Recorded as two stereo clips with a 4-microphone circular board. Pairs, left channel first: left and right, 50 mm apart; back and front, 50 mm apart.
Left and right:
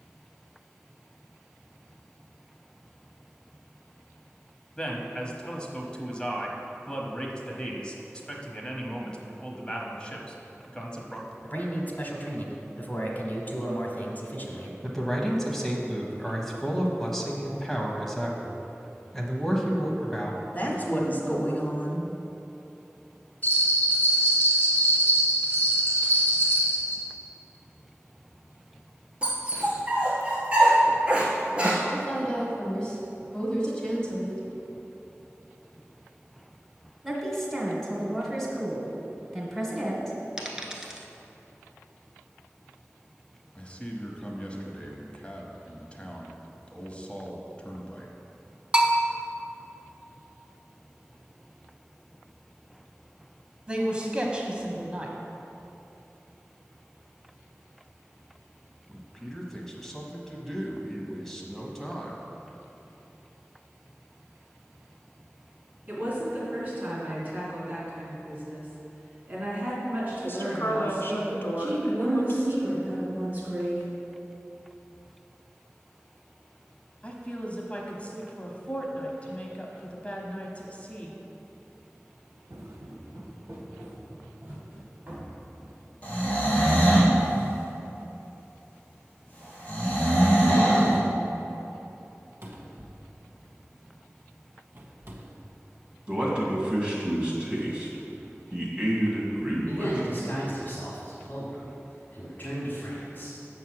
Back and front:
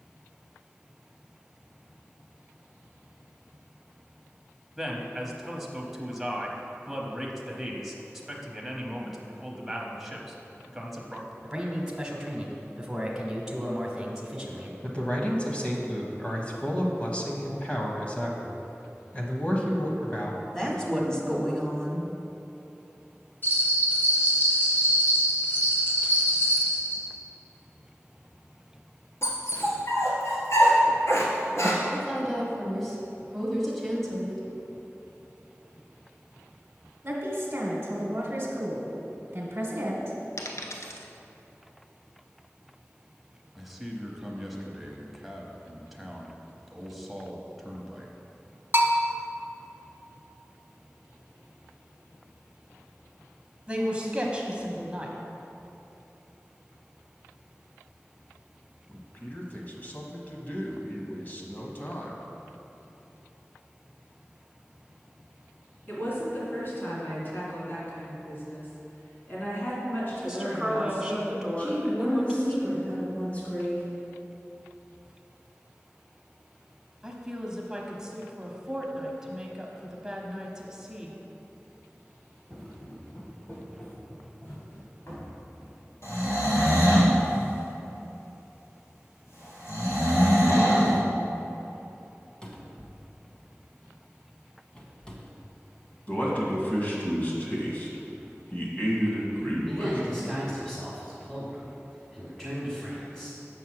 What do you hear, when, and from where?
4.8 s a man speaking: 75° left, 1.0 m
11.4 s a man speaking: 75° left, 1.2 m
14.8 s a man speaking: 165° left, 1.0 m
20.5 s a woman speaking: 110° left, 1.3 m
23.4 s a bell: 140° left, 2.5 m
29.2 s a dog barking: 155° right, 1.5 m
31.9 s a woman speaking: 105° left, 1.4 m
37.0 s a woman speaking: 5° right, 1.2 m
40.4 s a dropped coin: 170° right, 0.9 m
43.5 s a man speaking: 90° left, 1.0 m
48.7 s a bell: 30° right, 0.9 m
53.7 s a man speaking: 45° right, 1.2 m
58.9 s a man speaking: 170° left, 1.1 m
65.9 s a woman speaking: 140° right, 2.5 m
70.2 s a woman speaking: 85° left, 1.5 m
71.6 s a woman speaking: 125° right, 2 m
77.0 s a woman speaking: 70° left, 1.0 m
82.5 s footsteps: 105° right, 1.7 m; by 85.8 s 145° right, 5.5 m
86.0 s snoring: 155° left, 2.5 m
92.4 s a cupboard door: 110° right, 1.0 m
96.1 s a man speaking: 145° right, 2.0 m
99.7 s a man speaking: 105° left, 1.4 m